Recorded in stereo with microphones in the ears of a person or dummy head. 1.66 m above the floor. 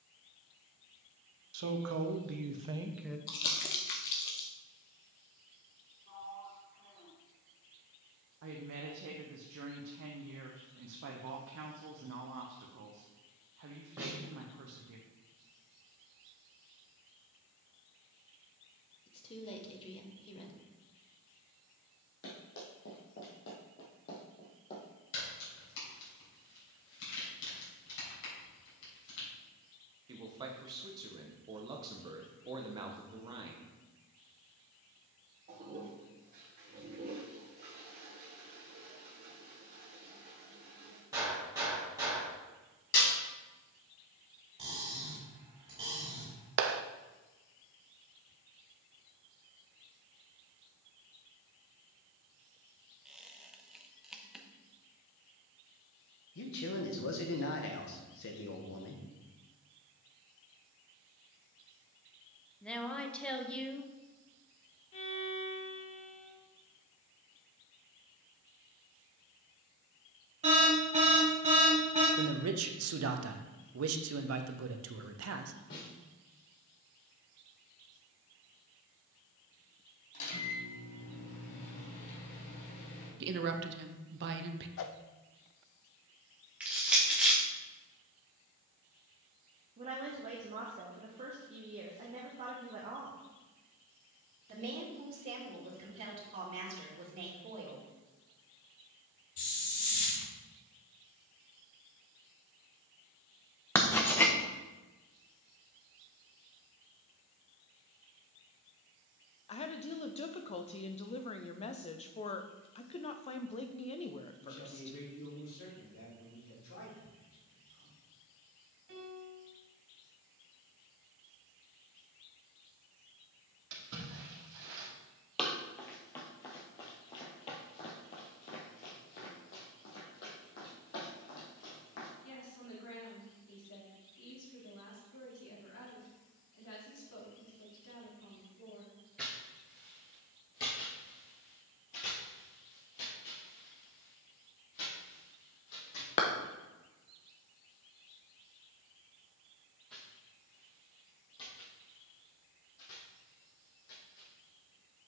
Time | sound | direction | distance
1.5 | a man speaking | 80° right | 1.1 m
3.3 | crumpling | 20° left (ahead or behind) | 0.6 m
6.1 | a sliding door | 35° left (ahead or behind) | 1.8 m
8.4 | a woman speaking | 70° right (ahead or behind) | 0.8 m
14.0 | a snare drum | 15° right (ahead or behind) | 1.8 m
19.1 | a woman speaking | 35° left (ahead or behind) | 1.3 m
22.2 | running footsteps | 55° left (ahead or behind) | 3.5 m
25.1 | a crack | 70° left (ahead or behind) | 3.5 m
30.1 | a man speaking | 20° right (ahead or behind) | 0.8 m
35.5 | a toilet flushing | 50° right (ahead or behind) | 1.6 m
41.1 | a gunshot | 20° right (ahead or behind) | 2.5 m
42.9 | a snare drum | 50° left (ahead or behind) | 2.5 m
44.6 | cutlery clinking | 30° right (ahead or behind) | 3.5 m
46.6 | a clap | 55° right (ahead or behind) | 0.6 m
53.0 | a squeak | centre (ahead or behind) | 0.8 m
56.4 | a man speaking | 65° left (ahead or behind) | 1.2 m
62.6 | a woman speaking | 5° left (ahead or behind) | 0.9 m
64.9 | a violin | 40° left (ahead or behind) | 1.6 m
70.4 | an alarm | 35° right (ahead or behind) | 2 m
72.2 | a man speaking | 75° right (ahead or behind) | 0.7 m
75.7 | a snare drum | 60° left (ahead or behind) | 2.5 m
80.1 | a microwave | 45° left (ahead or behind) | 3.5 m
83.2 | a woman speaking | 60° right (ahead or behind) | 0.8 m
84.8 | a whoosh | 70° left (ahead or behind) | 0.5 m
86.6 | crushing | 5° right (ahead or behind) | 1.6 m
89.8 | a woman speaking | 35° right (ahead or behind) | 1.0 m
94.5 | a woman speaking | 55° right (ahead or behind) | 2.5 m
99.4 | a hiss | 40° left (ahead or behind) | 1.2 m
103.8 | writing | 15° left (ahead or behind) | 0.9 m
109.5 | a woman speaking | 30° left (ahead or behind) | 0.5 m
114.4 | a man speaking | 70° left (ahead or behind) | 3.5 m
118.9 | a piano | 60° right (ahead or behind) | 2.5 m
123.7 | a splash | 65° right (ahead or behind) | 2 m
125.4 | running footsteps | 5° left (ahead or behind) | 1.9 m
132.2 | a woman speaking | 80° left | 3 m
139.2 | footsteps | centre (ahead or behind) | 1.7 m
146.2 | a clap | 30° left (ahead or behind) | 0.7 m
149.9 | footsteps | 5° left (ahead or behind) | 2.5 m